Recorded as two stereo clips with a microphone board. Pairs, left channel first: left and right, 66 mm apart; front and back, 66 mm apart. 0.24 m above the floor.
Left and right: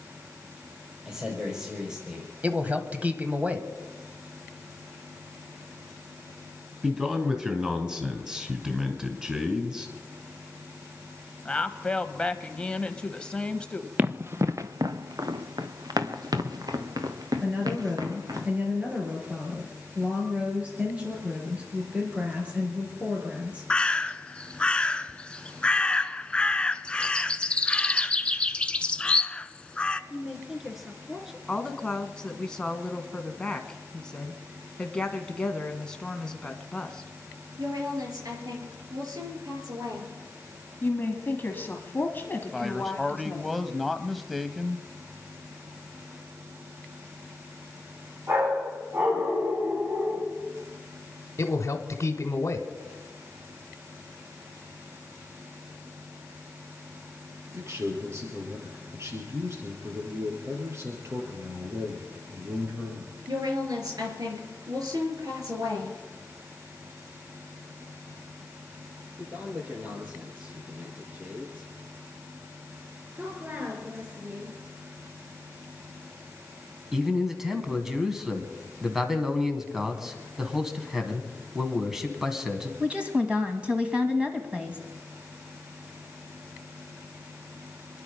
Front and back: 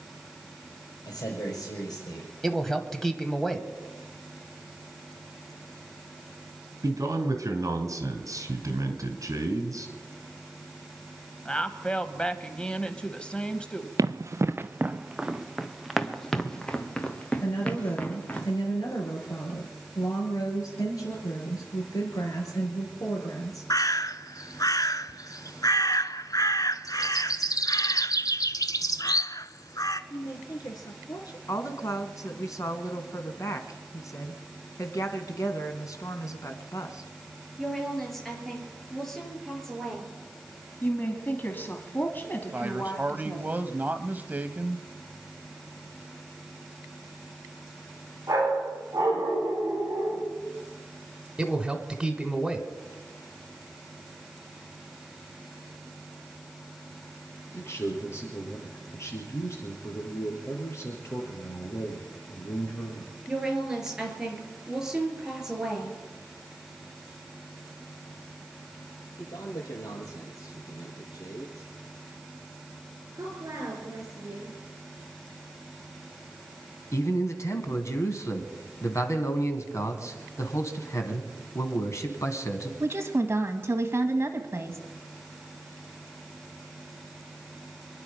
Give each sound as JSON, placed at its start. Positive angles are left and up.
{"t": 1.1, "sound": "a man speaking", "azimuth_deg": -10, "distance_m": 5.5}
{"t": 2.4, "sound": "a man speaking", "azimuth_deg": -75, "distance_m": 1.6}
{"t": 6.8, "sound": "a man speaking", "azimuth_deg": -165, "distance_m": 3.0}
{"t": 11.4, "sound": "a woman speaking", "azimuth_deg": 40, "distance_m": 1.0}
{"t": 14.0, "sound": "running footsteps", "azimuth_deg": -150, "distance_m": 0.9}
{"t": 17.4, "sound": "a woman speaking", "azimuth_deg": -20, "distance_m": 5.0}
{"t": 23.7, "sound": "a bird", "azimuth_deg": 15, "distance_m": 0.7}
{"t": 30.1, "sound": "a woman speaking", "azimuth_deg": -5, "distance_m": 3.0}
{"t": 31.5, "sound": "a woman speaking", "azimuth_deg": 15, "distance_m": 2.0}
{"t": 37.6, "sound": "a woman speaking", "azimuth_deg": -85, "distance_m": 5.5}
{"t": 40.8, "sound": "a woman speaking", "azimuth_deg": 45, "distance_m": 2.0}
{"t": 42.5, "sound": "a man speaking", "azimuth_deg": 180, "distance_m": 1.0}
{"t": 48.3, "sound": "a dog barking", "azimuth_deg": -145, "distance_m": 8.0}
{"t": 51.4, "sound": "a man speaking", "azimuth_deg": 100, "distance_m": 1.3}
{"t": 57.5, "sound": "a man speaking", "azimuth_deg": -45, "distance_m": 4.5}
{"t": 63.3, "sound": "a woman speaking", "azimuth_deg": -100, "distance_m": 4.5}
{"t": 69.2, "sound": "a man speaking", "azimuth_deg": -30, "distance_m": 7.0}
{"t": 73.1, "sound": "a woman speaking", "azimuth_deg": -150, "distance_m": 3.5}
{"t": 76.9, "sound": "a man speaking", "azimuth_deg": -10, "distance_m": 2.5}
{"t": 82.8, "sound": "a woman speaking", "azimuth_deg": -155, "distance_m": 1.3}